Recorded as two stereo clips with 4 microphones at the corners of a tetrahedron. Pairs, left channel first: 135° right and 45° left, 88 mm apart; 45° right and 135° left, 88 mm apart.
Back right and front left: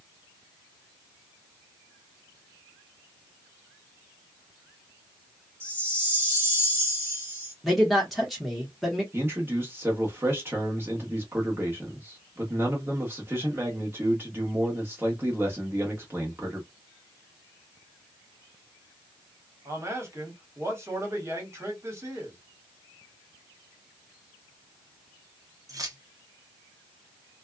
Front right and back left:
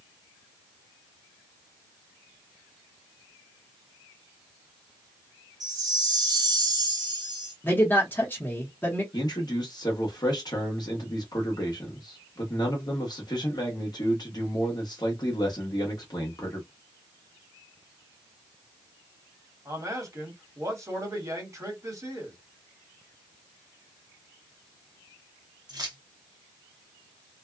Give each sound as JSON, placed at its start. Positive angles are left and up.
{"t": 5.6, "sound": "a chime", "azimuth_deg": 110, "distance_m": 1.6}
{"t": 7.6, "sound": "a man speaking", "azimuth_deg": -40, "distance_m": 1.0}
{"t": 9.1, "sound": "a man speaking", "azimuth_deg": -15, "distance_m": 1.0}
{"t": 19.6, "sound": "a man speaking", "azimuth_deg": 95, "distance_m": 1.4}
{"t": 25.7, "sound": "keys jangling", "azimuth_deg": 95, "distance_m": 0.8}